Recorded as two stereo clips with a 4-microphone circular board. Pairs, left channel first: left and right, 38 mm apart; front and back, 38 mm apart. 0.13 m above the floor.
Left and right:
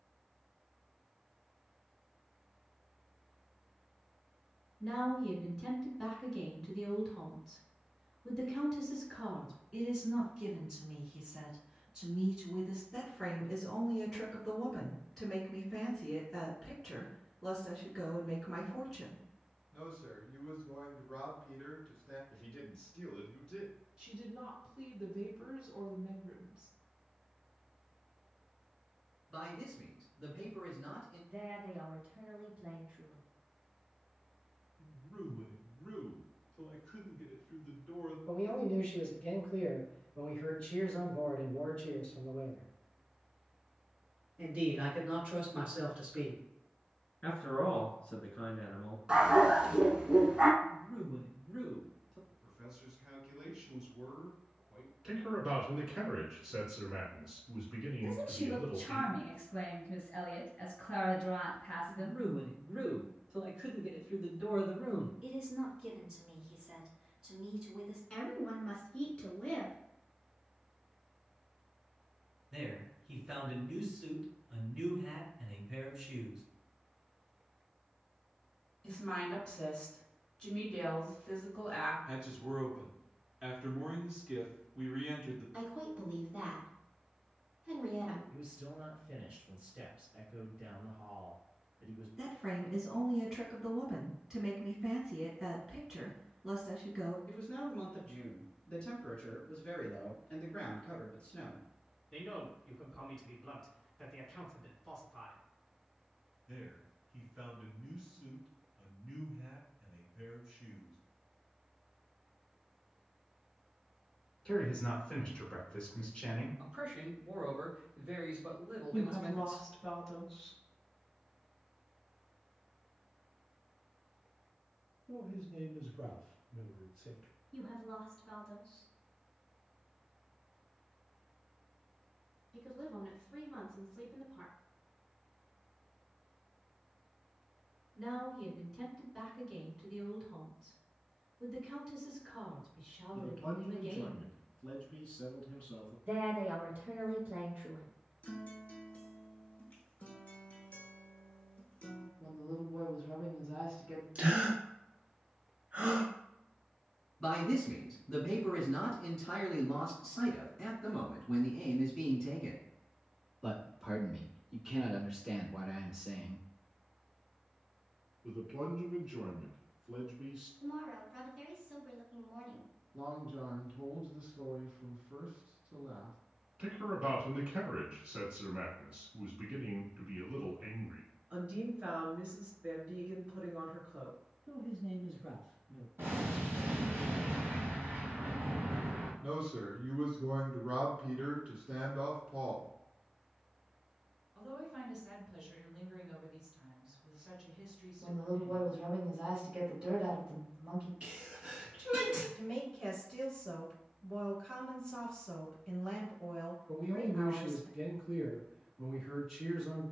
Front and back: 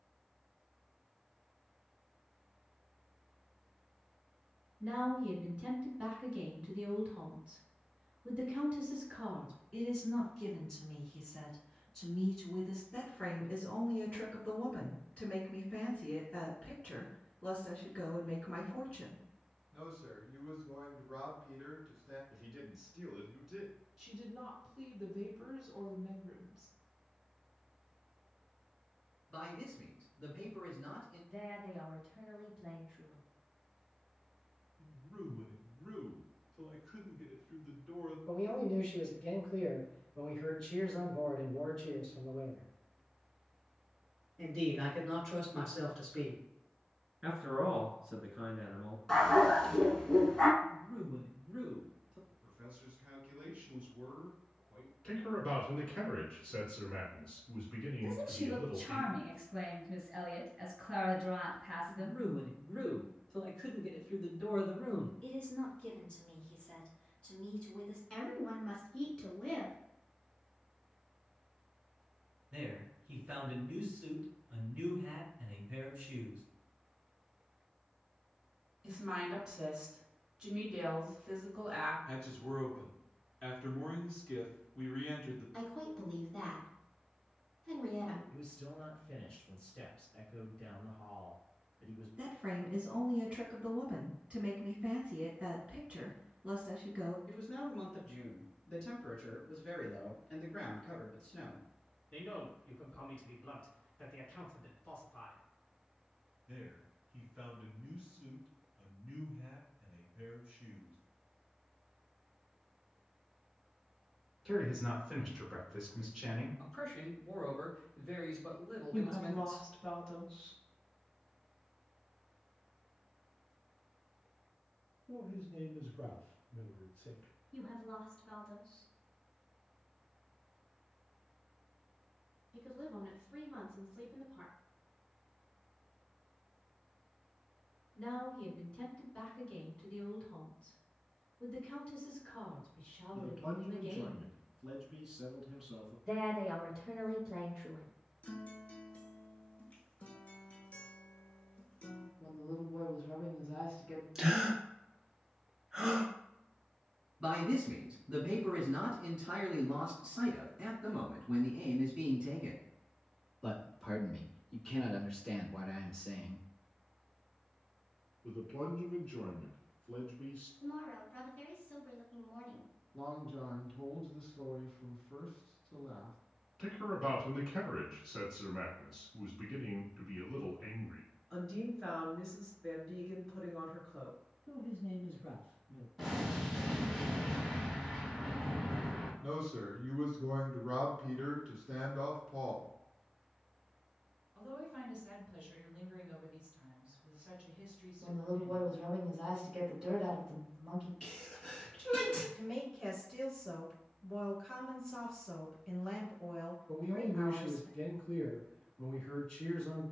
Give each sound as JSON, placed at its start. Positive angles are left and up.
{"t": 4.8, "sound": "a woman speaking", "azimuth_deg": -175, "distance_m": 1.2}
{"t": 9.7, "sound": "a woman speaking", "azimuth_deg": -65, "distance_m": 1.4}
{"t": 12.9, "sound": "a woman speaking", "azimuth_deg": 0, "distance_m": 1.9}
{"t": 19.7, "sound": "a man speaking", "azimuth_deg": 115, "distance_m": 1.7}
{"t": 22.3, "sound": "a man speaking", "azimuth_deg": 105, "distance_m": 1.1}
{"t": 24.0, "sound": "a woman speaking", "azimuth_deg": -110, "distance_m": 1.2}
{"t": 29.3, "sound": "a man speaking", "azimuth_deg": -10, "distance_m": 1.9}
{"t": 31.3, "sound": "a woman speaking", "azimuth_deg": -110, "distance_m": 1.4}
{"t": 34.8, "sound": "a man speaking", "azimuth_deg": 115, "distance_m": 1.2}
{"t": 38.3, "sound": "a man speaking", "azimuth_deg": 65, "distance_m": 1.1}
{"t": 44.4, "sound": "a man speaking", "azimuth_deg": -75, "distance_m": 1.8}
{"t": 47.2, "sound": "a man speaking", "azimuth_deg": 105, "distance_m": 1.8}
{"t": 49.1, "sound": "a dog barking", "azimuth_deg": -60, "distance_m": 0.6}
{"t": 50.6, "sound": "a man speaking", "azimuth_deg": 160, "distance_m": 1.5}
{"t": 52.3, "sound": "a man speaking", "azimuth_deg": -160, "distance_m": 1.4}
{"t": 55.0, "sound": "a man speaking", "azimuth_deg": -25, "distance_m": 1.8}
{"t": 58.0, "sound": "a woman speaking", "azimuth_deg": 105, "distance_m": 1.4}
{"t": 61.9, "sound": "a man speaking", "azimuth_deg": -40, "distance_m": 1.8}
{"t": 65.2, "sound": "a woman speaking", "azimuth_deg": -35, "distance_m": 1.5}
{"t": 68.1, "sound": "a woman speaking", "azimuth_deg": 45, "distance_m": 1.1}
{"t": 72.5, "sound": "a man speaking", "azimuth_deg": -150, "distance_m": 1.5}
{"t": 78.8, "sound": "a woman speaking", "azimuth_deg": 135, "distance_m": 1.2}
{"t": 82.1, "sound": "a man speaking", "azimuth_deg": -35, "distance_m": 1.8}
{"t": 85.5, "sound": "a woman speaking", "azimuth_deg": -80, "distance_m": 1.7}
{"t": 88.3, "sound": "a man speaking", "azimuth_deg": -75, "distance_m": 1.9}
{"t": 92.2, "sound": "a woman speaking", "azimuth_deg": -160, "distance_m": 1.9}
{"t": 97.3, "sound": "a man speaking", "azimuth_deg": 50, "distance_m": 1.3}
{"t": 102.1, "sound": "a man speaking", "azimuth_deg": 15, "distance_m": 1.8}
{"t": 106.5, "sound": "a man speaking", "azimuth_deg": -170, "distance_m": 1.6}
{"t": 114.5, "sound": "a man speaking", "azimuth_deg": 95, "distance_m": 1.2}
{"t": 116.6, "sound": "a man speaking", "azimuth_deg": -65, "distance_m": 1.2}
{"t": 118.9, "sound": "a woman speaking", "azimuth_deg": 10, "distance_m": 1.6}
{"t": 125.1, "sound": "a man speaking", "azimuth_deg": 30, "distance_m": 1.3}
{"t": 127.5, "sound": "a woman speaking", "azimuth_deg": 45, "distance_m": 1.4}
{"t": 132.5, "sound": "a woman speaking", "azimuth_deg": 160, "distance_m": 1.3}
{"t": 137.9, "sound": "a woman speaking", "azimuth_deg": -10, "distance_m": 1.7}
{"t": 143.1, "sound": "a man speaking", "azimuth_deg": 105, "distance_m": 1.9}
{"t": 146.1, "sound": "a woman speaking", "azimuth_deg": -90, "distance_m": 1.3}
{"t": 148.2, "sound": "a guitar", "azimuth_deg": 45, "distance_m": 0.6}
{"t": 152.2, "sound": "a woman speaking", "azimuth_deg": -45, "distance_m": 1.9}
{"t": 154.2, "sound": "a gasp", "azimuth_deg": -110, "distance_m": 0.7}
{"t": 157.2, "sound": "a man speaking", "azimuth_deg": 150, "distance_m": 1.5}
{"t": 163.4, "sound": "a man speaking", "azimuth_deg": -50, "distance_m": 1.1}
{"t": 168.2, "sound": "a man speaking", "azimuth_deg": -45, "distance_m": 1.2}
{"t": 170.6, "sound": "a woman speaking", "azimuth_deg": -5, "distance_m": 1.7}
{"t": 172.9, "sound": "a man speaking", "azimuth_deg": -65, "distance_m": 2.0}
{"t": 176.6, "sound": "a man speaking", "azimuth_deg": -75, "distance_m": 1.1}
{"t": 181.3, "sound": "a woman speaking", "azimuth_deg": -80, "distance_m": 1.9}
{"t": 184.5, "sound": "a man speaking", "azimuth_deg": 10, "distance_m": 1.7}
{"t": 186.0, "sound": "an explosion", "azimuth_deg": -90, "distance_m": 1.0}
{"t": 189.2, "sound": "a man speaking", "azimuth_deg": -100, "distance_m": 1.8}
{"t": 194.3, "sound": "a woman speaking", "azimuth_deg": -160, "distance_m": 1.5}
{"t": 198.0, "sound": "a woman speaking", "azimuth_deg": -130, "distance_m": 1.5}
{"t": 201.0, "sound": "a sneeze", "azimuth_deg": -60, "distance_m": 1.1}
{"t": 202.3, "sound": "a woman speaking", "azimuth_deg": 65, "distance_m": 1.0}
{"t": 206.7, "sound": "a man speaking", "azimuth_deg": 0, "distance_m": 1.2}